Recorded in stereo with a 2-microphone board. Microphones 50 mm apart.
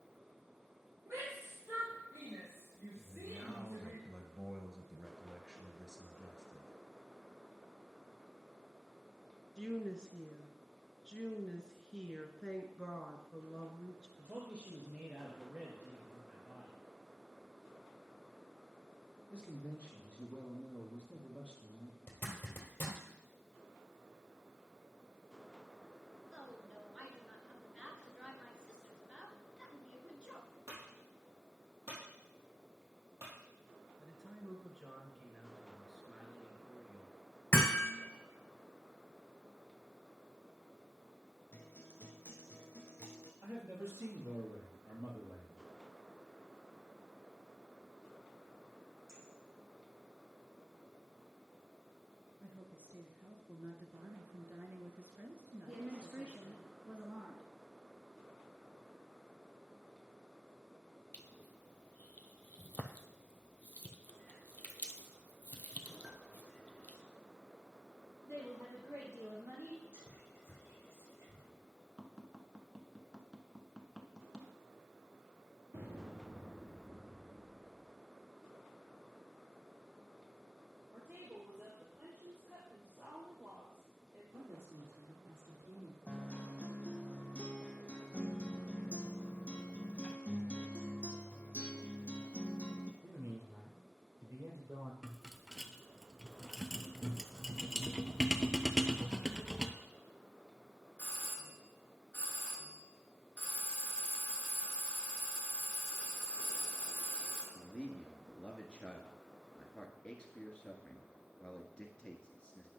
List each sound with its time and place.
1.1 s a shout: 60° right (ahead or behind), 4 m
3.0 s a man speaking: 10° right (ahead or behind), 1.6 m
9.6 s a woman speaking: 15° left (ahead or behind), 1.2 m
14.2 s a man speaking: 25° right (ahead or behind), 2 m
19.3 s a man speaking: 30° left (ahead or behind), 2 m
22.1 s a zipper: 45° left (ahead or behind), 2 m
26.3 s a woman speaking: 20° right (ahead or behind), 1.8 m
30.7 s a clunk: 55° right (ahead or behind), 4.5 m
34.0 s a man speaking: 5° right (ahead or behind), 1.7 m
37.5 s hammering: 45° left (ahead or behind), 2 m
41.5 s a guitar: 45° left (ahead or behind), 1.1 m
43.4 s a man speaking: 55° right (ahead or behind), 3 m
49.1 s a clink: 70° right (ahead or behind), 3 m
52.4 s a woman speaking: 40° right (ahead or behind), 1.4 m
55.6 s a woman speaking: 25° right (ahead or behind), 1.4 m
61.1 s crushing: 30° left (ahead or behind), 0.9 m
66.0 s a clink: 30° right (ahead or behind), 1.2 m
68.2 s a woman speaking: 75° right (ahead or behind), 4.5 m
69.9 s whispering: 50° right (ahead or behind), 5.5 m
72.0 s tapping: 5° left (ahead or behind), 1.1 m
75.7 s an explosion: 60° right (ahead or behind), 5 m
80.9 s a woman speaking: 30° right (ahead or behind), 3 m
84.3 s a woman speaking: 60° right (ahead or behind), 2.5 m
86.1 s a guitar: 35° left (ahead or behind), 0.9 m
93.0 s a man speaking: 65° right (ahead or behind), 3 m
95.0 s a rattle: 5° right (ahead or behind), 0.7 m
101.0 s a doorbell: 30° left (ahead or behind), 1.7 m
107.5 s a man speaking: 20° left (ahead or behind), 1.4 m